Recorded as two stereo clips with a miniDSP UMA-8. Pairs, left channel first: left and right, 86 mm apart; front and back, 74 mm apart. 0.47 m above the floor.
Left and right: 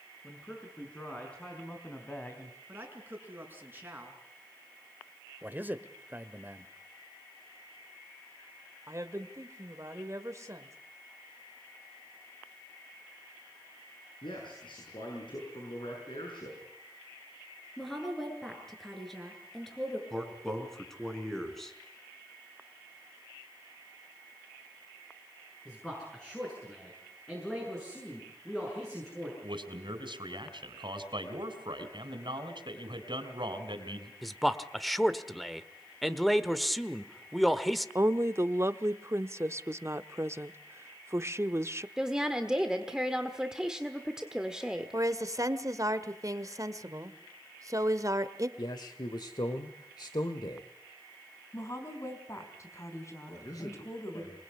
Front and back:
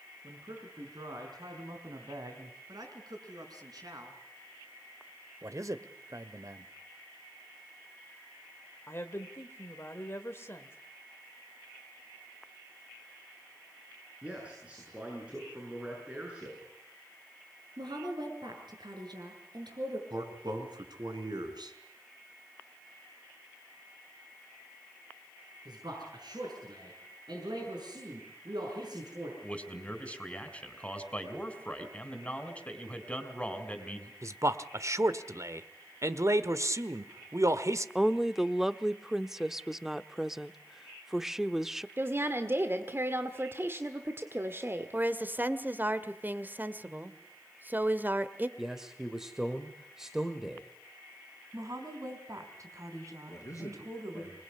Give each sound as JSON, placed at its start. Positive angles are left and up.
{"t": 0.2, "sound": "a man speaking", "azimuth_deg": 170, "distance_m": 5.5}
{"t": 2.7, "sound": "a man speaking", "azimuth_deg": -155, "distance_m": 6.0}
{"t": 5.4, "sound": "a man speaking", "azimuth_deg": -155, "distance_m": 1.3}
{"t": 8.9, "sound": "a woman speaking", "azimuth_deg": -50, "distance_m": 1.7}
{"t": 14.2, "sound": "a man speaking", "azimuth_deg": 105, "distance_m": 7.5}
{"t": 17.8, "sound": "a woman speaking", "azimuth_deg": 175, "distance_m": 7.0}
{"t": 20.1, "sound": "a man speaking", "azimuth_deg": 175, "distance_m": 5.0}
{"t": 25.6, "sound": "a man speaking", "azimuth_deg": 175, "distance_m": 7.5}
{"t": 29.4, "sound": "a man speaking", "azimuth_deg": -75, "distance_m": 3.5}
{"t": 34.2, "sound": "a man speaking", "azimuth_deg": 180, "distance_m": 1.3}
{"t": 38.0, "sound": "a woman speaking", "azimuth_deg": -100, "distance_m": 0.8}
{"t": 42.0, "sound": "a woman speaking", "azimuth_deg": -165, "distance_m": 1.5}
{"t": 44.9, "sound": "a woman speaking", "azimuth_deg": -125, "distance_m": 1.5}
{"t": 48.6, "sound": "a man speaking", "azimuth_deg": 100, "distance_m": 1.6}
{"t": 51.5, "sound": "a woman speaking", "azimuth_deg": 145, "distance_m": 4.5}
{"t": 53.3, "sound": "a man speaking", "azimuth_deg": 45, "distance_m": 7.0}